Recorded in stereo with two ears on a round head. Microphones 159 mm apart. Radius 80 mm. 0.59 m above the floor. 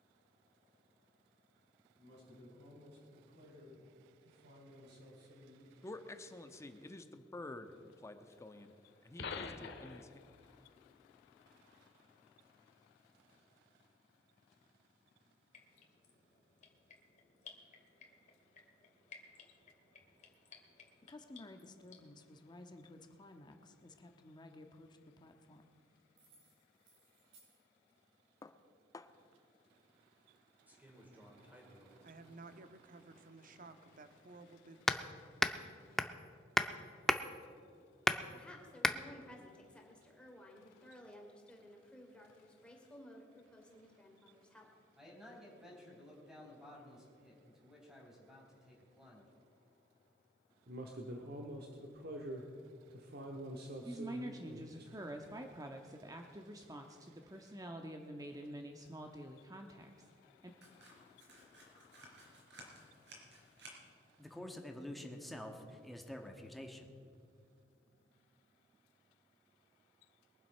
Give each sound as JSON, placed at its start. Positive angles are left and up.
{"t": 2.0, "sound": "a man speaking", "side_deg": -65, "distance_m": 5.5}
{"t": 5.8, "sound": "a man speaking", "side_deg": 15, "distance_m": 0.7}
{"t": 9.2, "sound": "a gunshot", "side_deg": 65, "distance_m": 1.1}
{"t": 15.5, "sound": "dripping", "side_deg": 40, "distance_m": 2.0}
{"t": 21.0, "sound": "a woman speaking", "side_deg": 25, "distance_m": 1.0}
{"t": 26.2, "sound": "keys jangling", "side_deg": -80, "distance_m": 5.5}
{"t": 28.4, "sound": "dishes clattering", "side_deg": 20, "distance_m": 0.6}
{"t": 30.7, "sound": "a man speaking", "side_deg": -10, "distance_m": 2.5}
{"t": 32.0, "sound": "a woman speaking", "side_deg": -50, "distance_m": 0.8}
{"t": 34.9, "sound": "hammering", "side_deg": 0, "distance_m": 0.5}
{"t": 38.3, "sound": "a woman speaking", "side_deg": 5, "distance_m": 2.5}
{"t": 45.0, "sound": "a man speaking", "side_deg": -5, "distance_m": 4.0}
{"t": 50.7, "sound": "a man speaking", "side_deg": -60, "distance_m": 1.2}
{"t": 53.9, "sound": "a woman speaking", "side_deg": -20, "distance_m": 0.7}
{"t": 60.6, "sound": "scissors", "side_deg": -70, "distance_m": 3.5}
{"t": 64.2, "sound": "a man speaking", "side_deg": 0, "distance_m": 1.2}